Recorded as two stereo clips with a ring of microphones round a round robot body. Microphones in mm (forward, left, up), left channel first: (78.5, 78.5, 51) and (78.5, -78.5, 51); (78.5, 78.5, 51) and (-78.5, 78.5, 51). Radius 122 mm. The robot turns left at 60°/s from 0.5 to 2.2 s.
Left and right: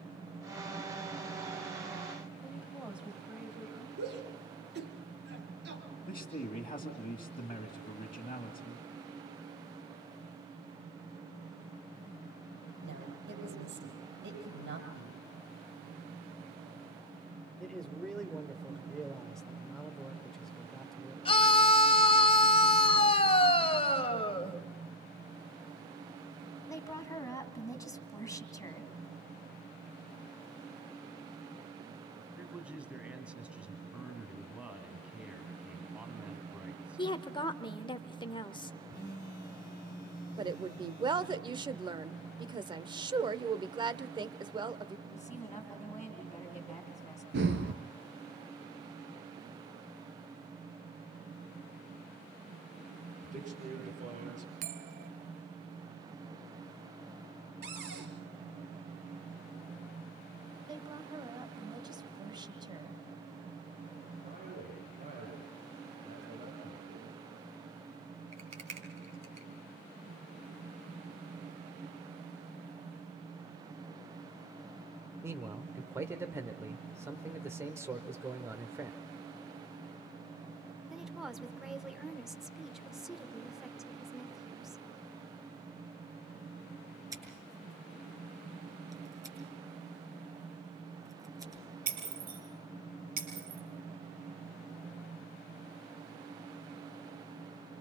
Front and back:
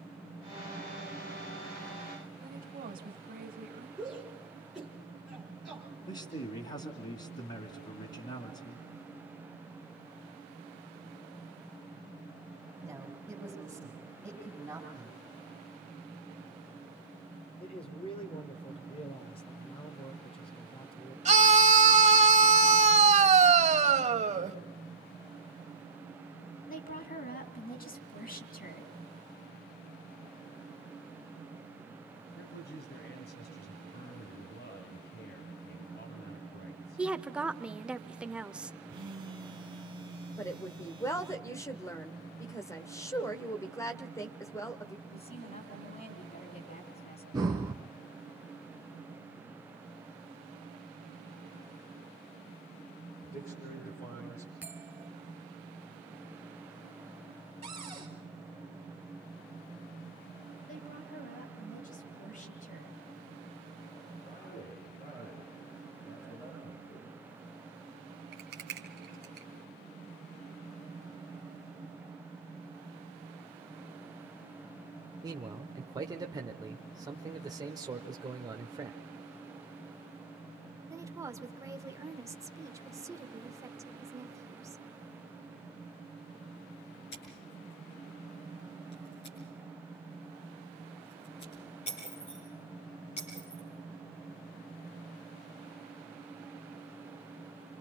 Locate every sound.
2.4 s a woman speaking: 175° right, 2 m
4.0 s a shout: 90° right, 6 m
6.1 s a man speaking: 35° left, 2.5 m
12.8 s a woman speaking: 95° right, 9.5 m
17.6 s a man speaking: 5° left, 1.5 m
21.2 s a scream: 145° left, 1.8 m
26.7 s a woman speaking: 20° left, 3 m
32.2 s a man speaking: 10° right, 2.5 m
37.0 s a woman speaking: 105° left, 0.9 m
38.9 s a phone buzzing: 125° left, 1.8 m
40.4 s a woman speaking: 55° right, 1.1 m
45.1 s a woman speaking: 20° left, 3.5 m
47.3 s breathing: 105° right, 1.6 m
53.2 s a man speaking: 50° right, 7.5 m
54.6 s a bell: 100° right, 1.1 m
57.6 s a cupboard door: 115° right, 4 m
60.7 s a woman speaking: 30° right, 2.5 m
64.2 s a man speaking: 45° right, 6 m
68.3 s a rattle: 145° right, 1.7 m
75.2 s a man speaking: 145° right, 1.1 m
80.9 s a woman speaking: 170° right, 1.3 m
87.1 s scissors: 20° right, 7 m
91.9 s breaking glass: 65° right, 5.5 m